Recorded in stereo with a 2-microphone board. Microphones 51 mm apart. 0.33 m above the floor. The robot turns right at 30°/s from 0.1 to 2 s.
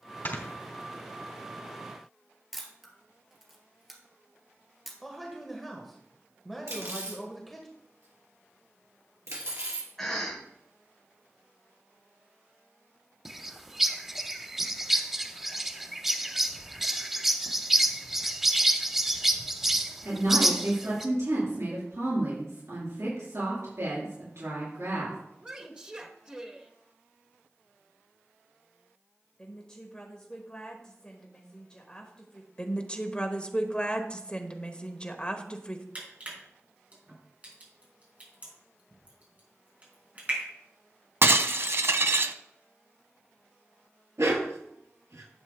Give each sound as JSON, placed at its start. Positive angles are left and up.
{"t": 0.2, "sound": "snoring", "side_deg": 40, "distance_m": 2.0}
{"t": 2.5, "sound": "a camera shutter", "side_deg": -5, "distance_m": 2.0}
{"t": 5.0, "sound": "a man speaking", "side_deg": 0, "distance_m": 1.6}
{"t": 6.7, "sound": "cutlery clinking", "side_deg": -75, "distance_m": 3.0}
{"t": 10.0, "sound": "a cough", "side_deg": 5, "distance_m": 2.5}
{"t": 13.2, "sound": "a bird", "side_deg": -5, "distance_m": 0.8}
{"t": 20.1, "sound": "a woman speaking", "side_deg": -75, "distance_m": 4.5}
{"t": 25.4, "sound": "a woman speaking", "side_deg": -20, "distance_m": 0.9}
{"t": 29.4, "sound": "a woman speaking", "side_deg": 15, "distance_m": 1.4}
{"t": 32.6, "sound": "a woman speaking", "side_deg": 20, "distance_m": 1.0}
{"t": 36.0, "sound": "crushing", "side_deg": -30, "distance_m": 4.0}
{"t": 41.2, "sound": "breaking glass", "side_deg": -60, "distance_m": 0.6}
{"t": 44.2, "sound": "a dog barking", "side_deg": -85, "distance_m": 2.0}